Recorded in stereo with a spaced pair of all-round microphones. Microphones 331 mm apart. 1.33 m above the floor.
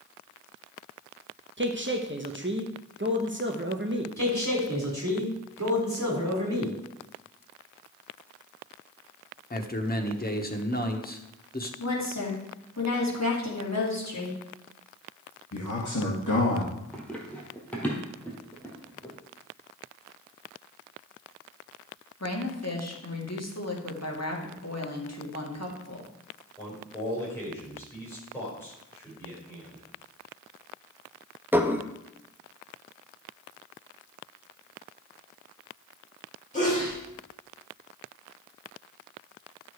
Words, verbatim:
Take shake, hazel tree, gold and silver over me. Take shake, hazel tree, gold and silver over me. After many days and nights, the Once, sir, when I was grafting a rose tree. The oxen are gone. Drain the fish and reduce the liquid by rapid boiling to one cupful. On all occasions, these thoughts should be at hand.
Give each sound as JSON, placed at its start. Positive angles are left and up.
{"t": 1.6, "sound": "a man speaking", "side_deg": -35, "distance_m": 1.0}
{"t": 4.2, "sound": "a man speaking", "side_deg": -55, "distance_m": 4.5}
{"t": 9.5, "sound": "a man speaking", "side_deg": 30, "distance_m": 1.2}
{"t": 11.8, "sound": "a woman speaking", "side_deg": 55, "distance_m": 3.0}
{"t": 15.5, "sound": "a man speaking", "side_deg": 65, "distance_m": 2.0}
{"t": 16.9, "sound": "running footsteps", "side_deg": 5, "distance_m": 2.0}
{"t": 22.2, "sound": "a woman speaking", "side_deg": 50, "distance_m": 2.0}
{"t": 26.6, "sound": "a man speaking", "side_deg": 5, "distance_m": 4.5}
{"t": 31.5, "sound": "dishes clattering", "side_deg": -5, "distance_m": 0.8}
{"t": 36.5, "sound": "a sneeze", "side_deg": 25, "distance_m": 5.0}